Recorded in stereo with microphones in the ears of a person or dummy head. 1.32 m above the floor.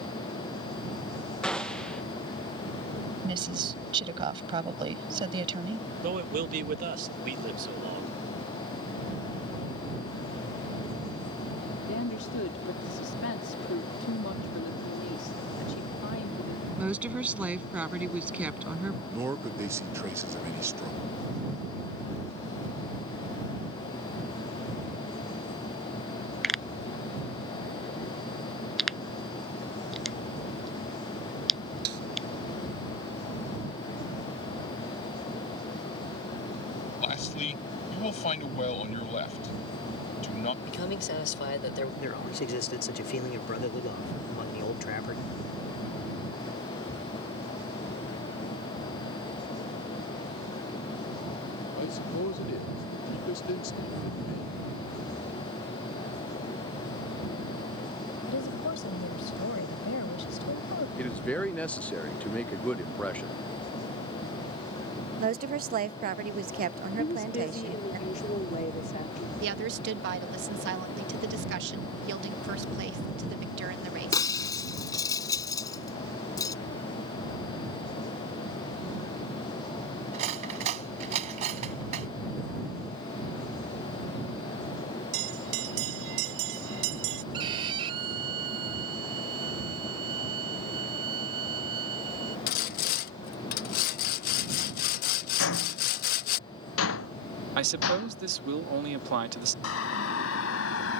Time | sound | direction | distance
1.4 | a gunshot | 5° left (ahead or behind) | ?
3.2 | a woman speaking | 25° right (ahead or behind) | ?
6.0 | a man speaking | 50° right (ahead or behind) | ?
11.9 | a woman speaking | 70° left (ahead or behind) | ?
16.8 | a woman speaking | 10° right (ahead or behind) | ?
19.1 | a man speaking | 15° right (ahead or behind) | ?
26.4 | a pop | centre (ahead or behind) | ?
31.9 | a snare drum | 85° right | ?
37.0 | a man speaking | 40° left (ahead or behind) | ?
40.6 | a man speaking | 65° left (ahead or behind) | ?
42.0 | a man speaking | 50° left (ahead or behind) | ?
51.8 | a man speaking | 70° left (ahead or behind) | ?
58.3 | a woman speaking | 75° left (ahead or behind) | ?
61.0 | a man speaking | 5° left (ahead or behind) | ?
65.2 | a woman speaking | 40° right (ahead or behind) | ?
67.0 | a woman speaking | 40° left (ahead or behind) | ?
69.4 | a woman speaking | 65° right (ahead or behind) | ?
74.1 | breaking glass | 20° left (ahead or behind) | ?
80.1 | cutlery clinking | 40° right (ahead or behind) | ?
85.1 | a bell | 75° right (ahead or behind) | ?
87.3 | a violin | 25° right (ahead or behind) | ?
92.5 | sawing | 50° left (ahead or behind) | ?
95.4 | footsteps | 65° left (ahead or behind) | ?
97.6 | a man speaking | 80° right | ?
99.6 | a siren | 80° left | ?